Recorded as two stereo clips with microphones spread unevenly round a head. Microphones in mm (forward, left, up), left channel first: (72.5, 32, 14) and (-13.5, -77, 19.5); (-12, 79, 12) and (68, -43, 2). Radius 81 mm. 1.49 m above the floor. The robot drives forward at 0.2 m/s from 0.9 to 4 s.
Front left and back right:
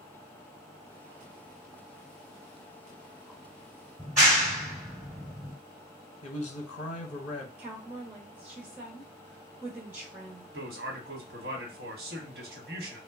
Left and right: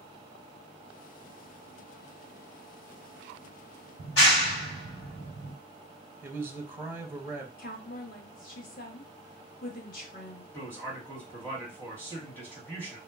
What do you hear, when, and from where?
4.0 s a clap: 135° left, 2.5 m
6.2 s a man speaking: 20° left, 0.6 m
7.6 s a woman speaking: 155° left, 0.8 m
10.5 s a man speaking: 160° right, 1.0 m